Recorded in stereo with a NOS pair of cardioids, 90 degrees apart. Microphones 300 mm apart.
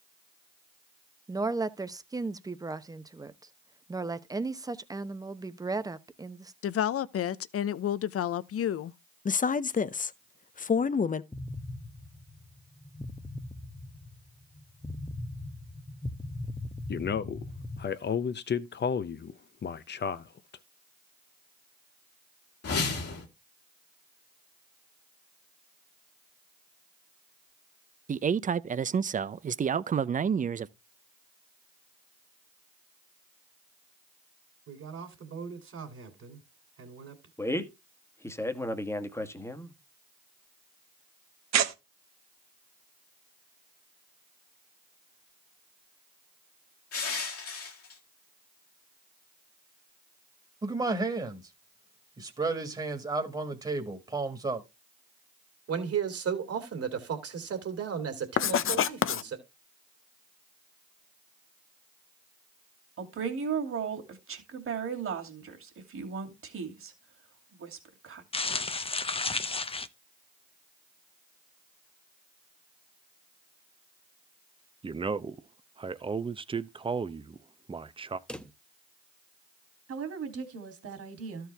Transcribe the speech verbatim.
nor let their skins be brought into it, nor let any such animal be bred up in the... Develop it, and it will develop you. Besides this, foreign women... You know, I always did call you my child. The A-type Edison cell is the outcome of nine years of... We got off the boat at Southampton and went up to... Wait, he said when I began to question him. Look at my hands. He spread his hands out upon the table, palms up. One hears so often that a fox has settled down as a tenor for life. I'll bring you a roll of chickerberry lozenges if you want teas, whispered Cocky. You know, I always did call you my child. However ridiculous that idea,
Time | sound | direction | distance
1.3 | a woman speaking | 10° right | 0.8 m
6.6 | a woman speaking | 50° left | 0.6 m
9.2 | a woman speaking | 30° left | 0.6 m
11.3 | an explosion | 15° left | 0.7 m
16.9 | a man speaking | 35° left | 0.6 m
22.6 | a whoosh | 55° left | 2 m
28.1 | a man speaking | 25° right | 0.5 m
34.7 | a man speaking | 55° right | 3 m
37.4 | a man speaking | 10° left | 1.4 m
41.5 | tearing paper | 60° right | 1.1 m
46.9 | crushing | 50° left | 1.9 m
50.6 | a man speaking | 15° right | 1.8 m
55.7 | a man speaking | 50° right | 2.5 m
58.4 | writing | 45° left | 0.5 m
63.0 | a woman speaking | 45° right | 2.5 m
68.3 | crumpling | 20° left | 0.6 m
74.8 | a man speaking | 20° right | 0.7 m
78.3 | a drawer | 5° left | 0.9 m
79.9 | a woman speaking | 50° right | 3 m